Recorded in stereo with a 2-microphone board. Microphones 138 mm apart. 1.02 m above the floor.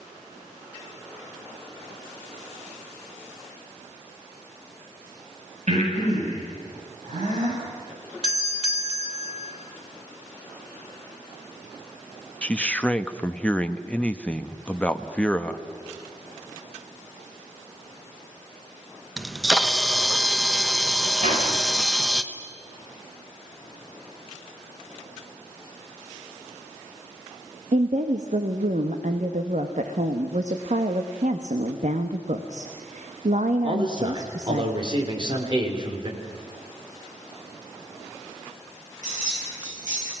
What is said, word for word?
She shrank from hearing anything about Vera. In Betty's little room under the roof at home was a pile of handsomely bound books. Lying on the desk, although receiving some aid from Victor.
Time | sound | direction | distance
5.7 | breathing | 65° right (ahead or behind) | 8 m
8.2 | a doorbell | 45° left (ahead or behind) | 2.5 m
12.4 | a man speaking | 10° left (ahead or behind) | 1.0 m
19.2 | a camera shutter | centre (ahead or behind) | 1.2 m
21.2 | a clap | 60° right (ahead or behind) | 4.5 m
27.7 | a woman speaking | 65° right (ahead or behind) | 1.2 m
33.6 | a man speaking | 40° right (ahead or behind) | 4 m
39.0 | keys jangling | 75° right (ahead or behind) | 9 m